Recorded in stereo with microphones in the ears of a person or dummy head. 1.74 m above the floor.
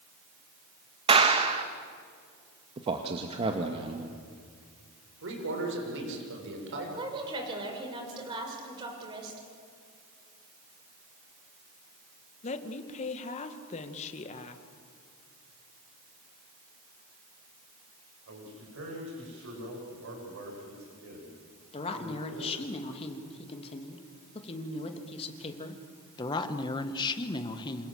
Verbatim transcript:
The fox is a traveling animal. Three quarters at least of the entire... Perfect regular, he announced at last and dropped the wrist. Let me pay half then, she asked. I was preparing to surmount the barbed wire fence again. The rotten errand is she now, he, he continued, looking anew at the piece of paper. The rotten errand is she now, he.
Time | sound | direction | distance
1.1 | a clap | 25° right (ahead or behind) | 1.9 m
2.8 | a man speaking | 30° right (ahead or behind) | 2 m
5.2 | a man speaking | 70° right (ahead or behind) | 7.5 m
7.0 | a woman speaking | 25° right (ahead or behind) | 6.5 m
12.4 | a woman speaking | 35° left (ahead or behind) | 2 m
18.3 | a man speaking | 65° right (ahead or behind) | 9.5 m
21.7 | a woman speaking | 30° left (ahead or behind) | 3 m
26.2 | a woman speaking | 20° left (ahead or behind) | 1.9 m